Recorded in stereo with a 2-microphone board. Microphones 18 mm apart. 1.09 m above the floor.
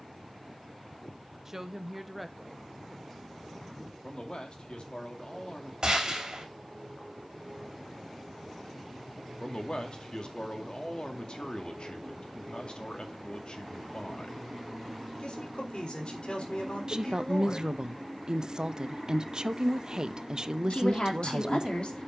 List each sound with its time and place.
1.4 s a woman speaking: 15° right (ahead or behind), 0.7 m; by 3.8 s 20° left (ahead or behind), 1.4 m
4.0 s a man speaking: 55° left (ahead or behind), 3 m
5.8 s a gunshot: 45° right (ahead or behind), 3.5 m
9.4 s a man speaking: 70° left (ahead or behind), 2 m
15.2 s a man speaking: 80° left, 3.5 m
16.9 s a woman speaking: 40° right (ahead or behind), 0.6 m
20.7 s a woman speaking: 70° left (ahead or behind), 2.5 m